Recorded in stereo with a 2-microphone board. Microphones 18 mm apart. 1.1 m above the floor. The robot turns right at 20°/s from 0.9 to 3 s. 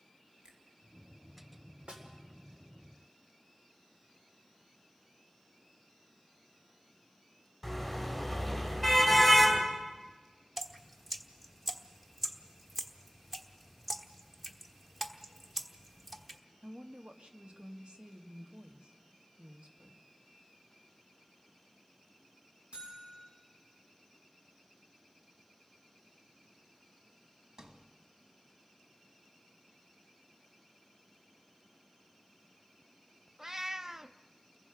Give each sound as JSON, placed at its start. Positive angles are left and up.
{"t": 0.4, "sound": "a finger snap", "side_deg": -55, "distance_m": 2.5}
{"t": 1.9, "sound": "a snare drum", "side_deg": -80, "distance_m": 3.5}
{"t": 7.6, "sound": "a car horn", "side_deg": -15, "distance_m": 3.5}
{"t": 10.6, "sound": "dripping", "side_deg": -15, "distance_m": 1.2}
{"t": 16.6, "sound": "a woman speaking", "side_deg": -80, "distance_m": 1.9}
{"t": 22.7, "sound": "a buzzer", "side_deg": -80, "distance_m": 8.5}
{"t": 27.6, "sound": "a sliding door", "side_deg": -45, "distance_m": 1.4}
{"t": 33.4, "sound": "a cat meowing", "side_deg": -20, "distance_m": 0.6}